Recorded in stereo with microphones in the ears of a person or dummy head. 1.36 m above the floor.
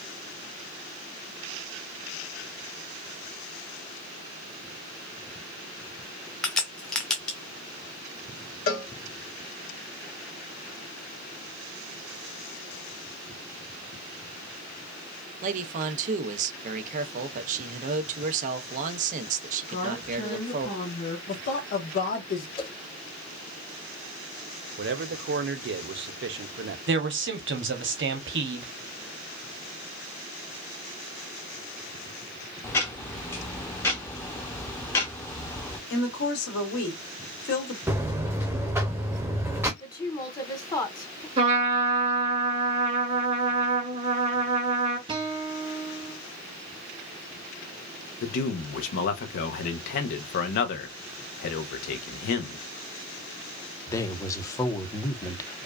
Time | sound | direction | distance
6.4 | a crack | 10° left (ahead or behind) | 0.7 m
8.7 | a cowbell | 60° left (ahead or behind) | 1.4 m
15.4 | a man speaking | 45° right (ahead or behind) | 0.7 m
19.7 | a woman speaking | 40° left (ahead or behind) | 2 m
21.3 | a man speaking | 75° left (ahead or behind) | 1.0 m
22.6 | a whoosh | 30° left (ahead or behind) | 1.0 m
24.8 | a man speaking | 50° right (ahead or behind) | 0.6 m
26.9 | a man speaking | 55° right (ahead or behind) | 0.9 m
32.6 | ticking | 15° left (ahead or behind) | 0.7 m
35.9 | a woman speaking | 80° left | 1.7 m
37.9 | a buzzer | 5° right (ahead or behind) | 0.7 m
39.8 | a woman speaking | 30° left (ahead or behind) | 0.9 m
41.4 | a trumpet | 30° right (ahead or behind) | 2.5 m
45.1 | a guitar | 25° right (ahead or behind) | 1.1 m
48.2 | a man speaking | 65° left (ahead or behind) | 0.7 m
53.9 | a man speaking | 20° left (ahead or behind) | 0.7 m